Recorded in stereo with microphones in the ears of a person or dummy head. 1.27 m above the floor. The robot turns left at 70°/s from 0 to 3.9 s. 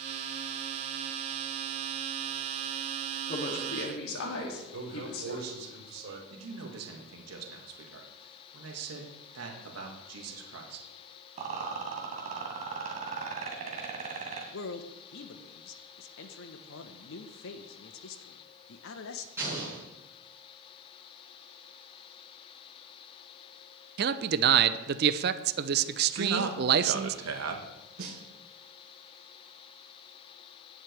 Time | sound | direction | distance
3.3 | a woman speaking | 140° left | 2.5 m
4.7 | a man speaking | 75° right (ahead or behind) | 4.5 m
6.3 | a man speaking | 75° right (ahead or behind) | 2.0 m
11.4 | a rattle | 40° right (ahead or behind) | 2 m
14.5 | a man speaking | 65° left (ahead or behind) | 1.1 m
19.4 | an explosion | 15° right (ahead or behind) | 6 m
24.0 | a man speaking | 50° right (ahead or behind) | 0.6 m
26.1 | a man speaking | 75° right (ahead or behind) | 1.6 m
28.0 | a snare drum | 55° right (ahead or behind) | 5.5 m